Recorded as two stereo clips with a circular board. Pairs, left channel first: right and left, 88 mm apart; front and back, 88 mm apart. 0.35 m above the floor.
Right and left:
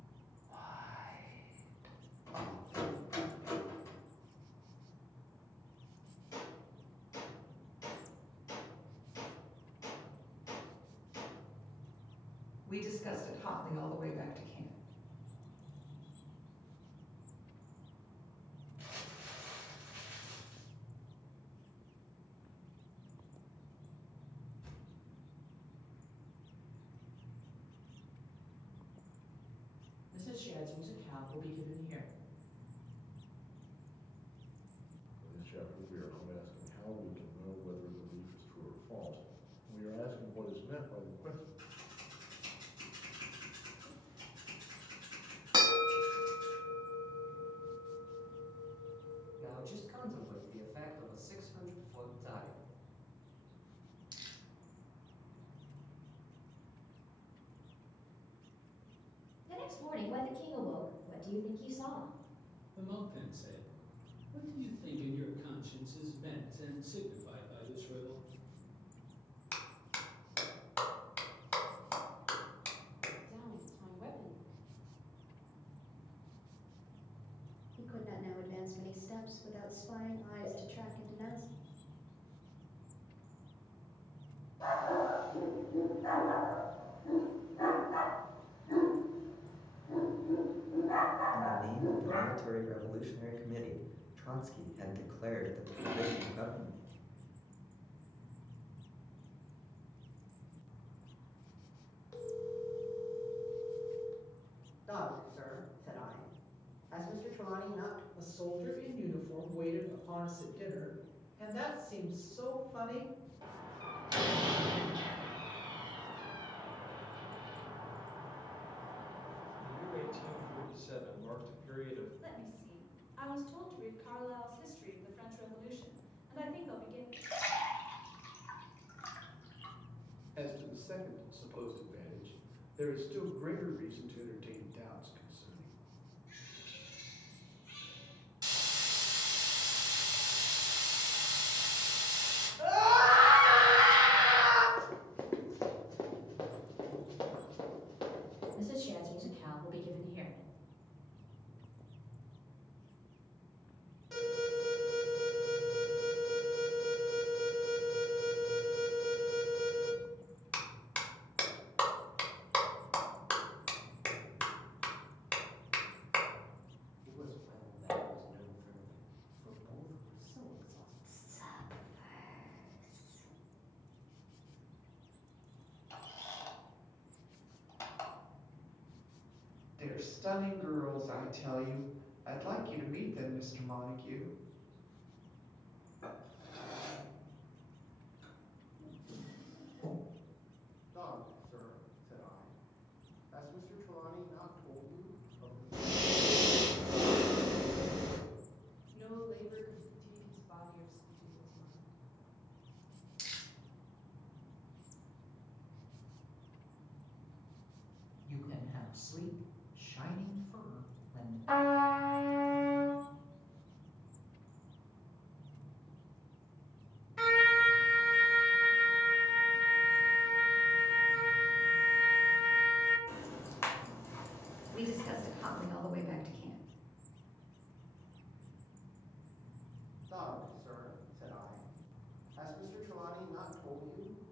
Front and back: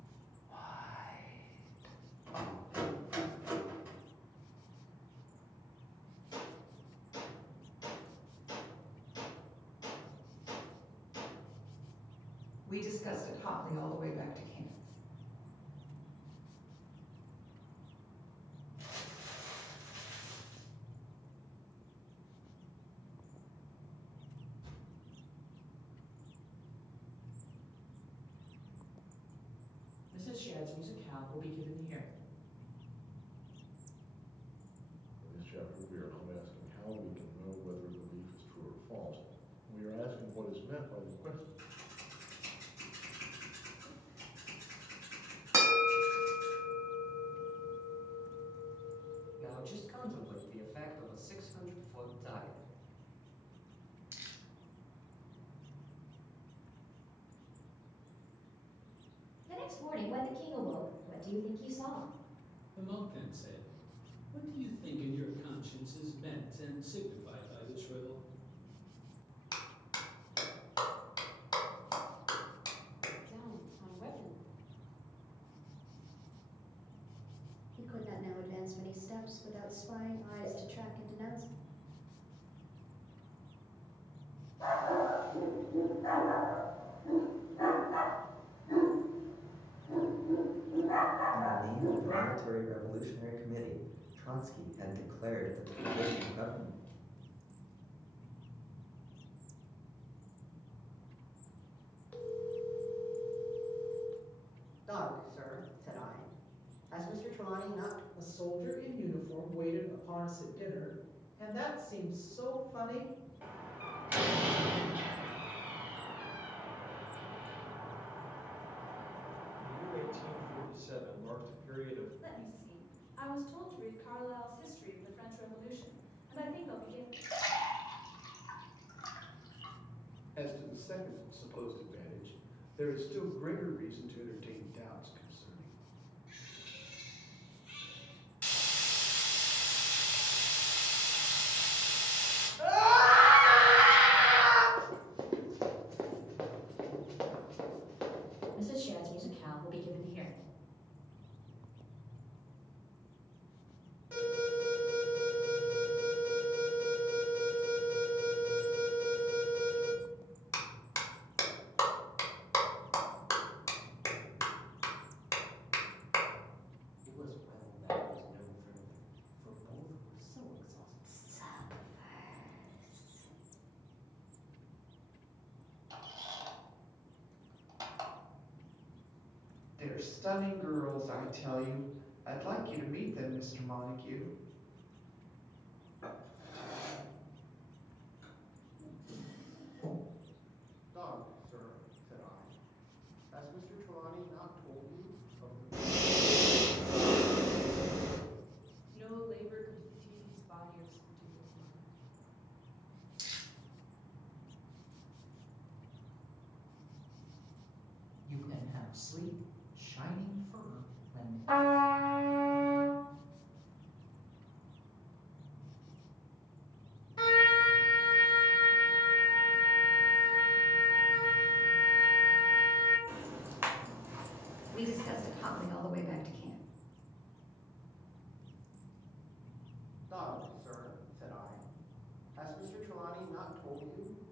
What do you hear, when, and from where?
0.5 s whispering: 50° left, 1.1 m
2.3 s a rattle: 120° right, 1.9 m
6.3 s a gunshot: 40° right, 2 m
12.7 s a woman speaking: 40° right, 1.9 m
18.8 s crumpling: 150° left, 1.8 m
24.6 s tearing paper: 170° right, 1.3 m
30.1 s a woman speaking: 85° right, 2 m
35.2 s a man speaking: 125° right, 0.9 m
41.6 s scissors: 125° left, 2.0 m
45.5 s a bell: 125° left, 0.9 m
49.4 s a man speaking: 95° left, 1.7 m
54.1 s crumpling: 115° left, 0.6 m
59.5 s a woman speaking: 85° right, 2.0 m
62.8 s a man speaking: 105° left, 1.4 m
69.5 s a clap: 25° right, 1.3 m
73.3 s a woman speaking: 45° left, 1.3 m
77.8 s a woman speaking: 130° right, 1.1 m
80.4 s a pop: 65° right, 0.9 m
84.6 s a dog barking: 50° right, 1.8 m
91.3 s a man speaking: straight behind, 1.0 m
95.7 s a drawer: 55° left, 0.7 m
102.1 s a phone ringing: 60° right, 0.7 m
104.9 s a man speaking: 65° right, 1.3 m
108.2 s a woman speaking: 25° right, 1.2 m
113.4 s a door slam: 110° left, 1.2 m
119.6 s a man speaking: 150° right, 1.0 m
122.2 s a woman speaking: 20° right, 1.4 m
127.1 s a splash: 30° right, 0.8 m
130.4 s a man speaking: 40° left, 0.9 m
136.3 s a bird: 115° right, 1.2 m
138.4 s frying: 70° left, 1.0 m
142.6 s a scream: 110° left, 1.6 m
144.8 s running footsteps: straight behind, 0.8 m; by 148.4 s 80° right, 2 m
148.6 s a woman speaking: 80° left, 1.8 m
154.1 s an alarm: 175° right, 1.9 m
160.5 s a clap: 25° right, 0.9 m
167.1 s a man speaking: 155° left, 1.6 m
171.0 s whispering: 130° right, 1.2 m
175.9 s a squeak: 145° right, 0.7 m
179.8 s a woman speaking: 135° left, 1.9 m
186.0 s a drawer: 60° right, 1.7 m
190.9 s a man speaking: 115° right, 1.1 m
195.7 s breathing: 130° left, 1.7 m
198.9 s a woman speaking: 85° right, 1.4 m
203.2 s crumpling: 165° right, 1.0 m
208.3 s a woman speaking: 145° right, 1.2 m
211.5 s a trumpet: 160° left, 2.0 m
217.2 s a trumpet: 5° right, 0.5 m
223.1 s ticking: 130° right, 0.7 m
224.7 s a woman speaking: 45° left, 1.0 m
230.1 s a man speaking: 115° left, 1.4 m